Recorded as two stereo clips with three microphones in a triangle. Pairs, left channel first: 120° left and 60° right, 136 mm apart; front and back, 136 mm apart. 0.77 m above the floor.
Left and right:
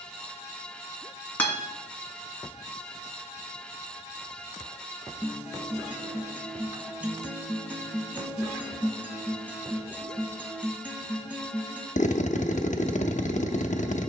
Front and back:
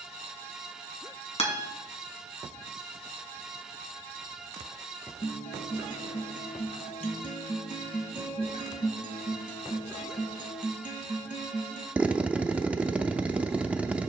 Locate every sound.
1.4 s a guitar: 45° left, 2.5 m
5.2 s a guitar: 15° left, 1.1 m
12.0 s a drill: 100° left, 0.6 m